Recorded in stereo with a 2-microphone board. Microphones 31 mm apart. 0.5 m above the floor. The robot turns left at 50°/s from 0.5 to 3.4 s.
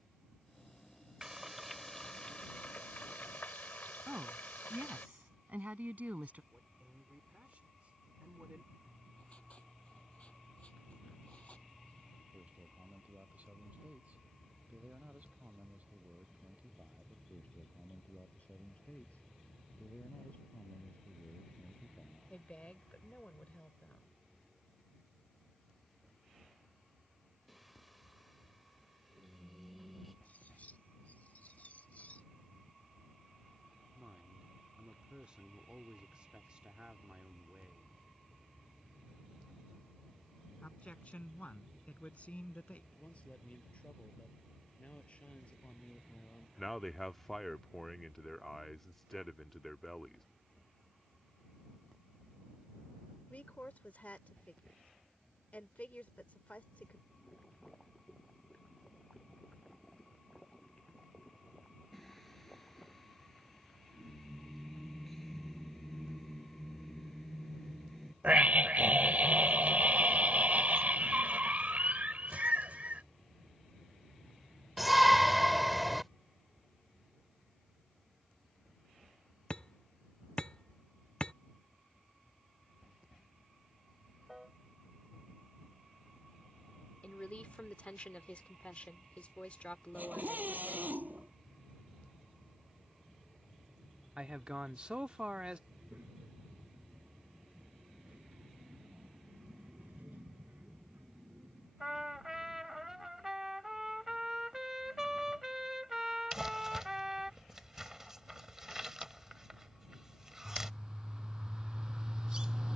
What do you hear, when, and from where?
1.2 s frying: 165° right; by 5.1 s 85° left
4.1 s a woman speaking: 60° right (ahead or behind)
6.5 s a man speaking: 50° right (ahead or behind)
8.9 s writing: 40° left (ahead or behind)
12.3 s a man speaking: 50° right (ahead or behind)
17.3 s a man speaking: 50° left (ahead or behind)
22.3 s a woman speaking: 45° left (ahead or behind)
27.5 s singing: centre (ahead or behind)
30.2 s cutlery clinking: 50° left (ahead or behind)
33.9 s a woman speaking: 35° right (ahead or behind)
40.6 s a man speaking: 45° left (ahead or behind)
42.9 s a man speaking: 40° left (ahead or behind)
46.6 s a man speaking: 10° left (ahead or behind)
53.3 s a woman speaking: 55° left (ahead or behind)
57.1 s boiling: 25° left (ahead or behind)
61.9 s singing: 5° left (ahead or behind)
68.2 s a scream: 55° right (ahead or behind)
74.8 s a shout: 5° right (ahead or behind)
79.5 s hammering: 35° left (ahead or behind)
84.3 s a piano: 10° right (ahead or behind)
87.0 s a woman speaking: 45° left (ahead or behind)
90.0 s a scream: 70° right (ahead or behind)
94.2 s a man speaking: 35° right (ahead or behind)
95.7 s a child speaking: 85° right
101.8 s a trumpet: 15° right (ahead or behind)
106.3 s crumpling: 20° right (ahead or behind)
110.5 s a bird: 20° right (ahead or behind)